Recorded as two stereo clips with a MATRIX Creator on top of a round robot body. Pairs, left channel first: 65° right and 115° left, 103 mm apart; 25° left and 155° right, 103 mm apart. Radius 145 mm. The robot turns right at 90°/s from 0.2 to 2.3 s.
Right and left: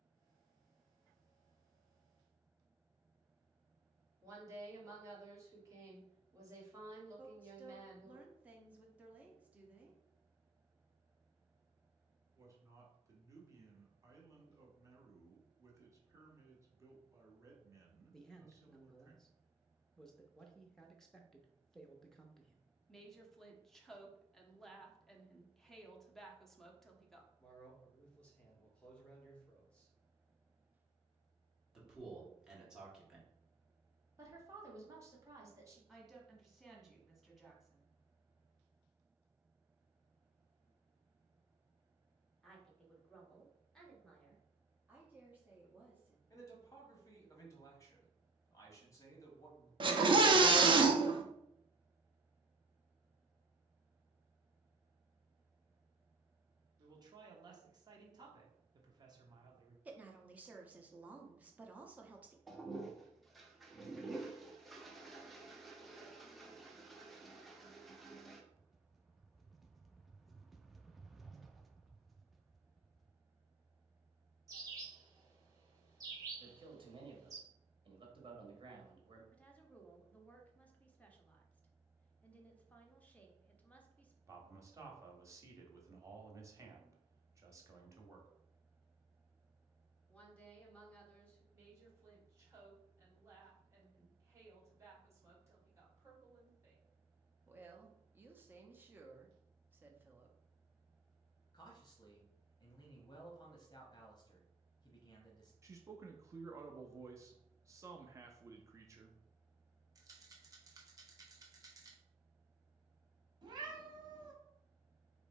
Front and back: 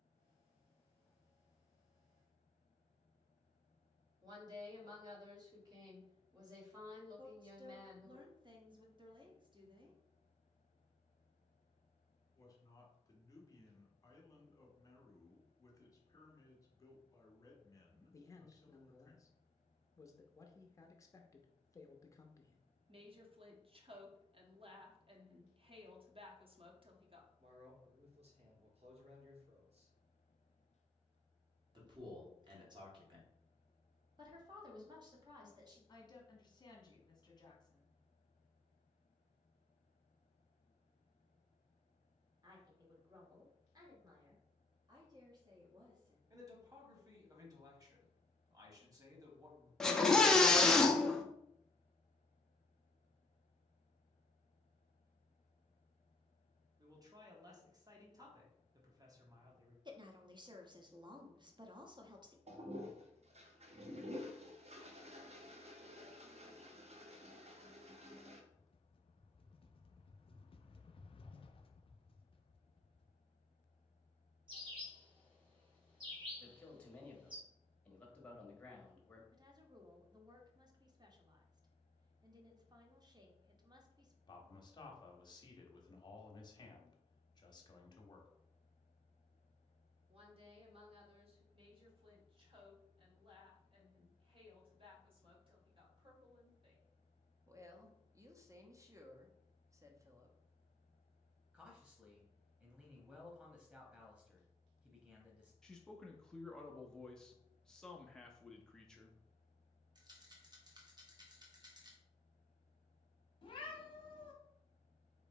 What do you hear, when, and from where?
4.2 s a woman speaking: 165° left, 2.0 m
7.2 s a woman speaking: 175° right, 1.1 m
12.3 s a man speaking: 65° left, 1.5 m
18.1 s a man speaking: 15° left, 0.7 m
22.9 s a woman speaking: 155° right, 1.0 m
27.4 s a man speaking: 150° right, 1.5 m
31.7 s a man speaking: 165° right, 1.8 m
34.2 s a woman speaking: 165° left, 1.5 m
35.9 s a woman speaking: 20° left, 1.5 m
42.4 s a woman speaking: 145° right, 1.5 m
44.9 s a woman speaking: straight behind, 1.0 m
46.3 s a man speaking: 115° right, 1.6 m
49.8 s a scream: 105° left, 0.9 m
56.8 s a man speaking: 155° left, 1.1 m
59.9 s a woman speaking: 175° right, 0.9 m
62.5 s a toilet flushing: 160° right, 0.7 m
68.5 s a rattle: 20° left, 0.6 m
74.5 s a bird: 165° left, 1.7 m
76.4 s a man speaking: 100° left, 1.5 m
79.3 s a woman speaking: 140° right, 1.0 m
84.3 s a man speaking: 60° left, 1.2 m
90.1 s a woman speaking: 145° right, 1.4 m
91.5 s a woman speaking: 175° left, 2 m
97.5 s a woman speaking: 170° left, 0.8 m
101.5 s a man speaking: 85° right, 1.0 m
105.6 s a man speaking: 100° left, 0.7 m
110.0 s a rattle: 160° left, 1.0 m
113.4 s a cat meowing: 65° left, 1.0 m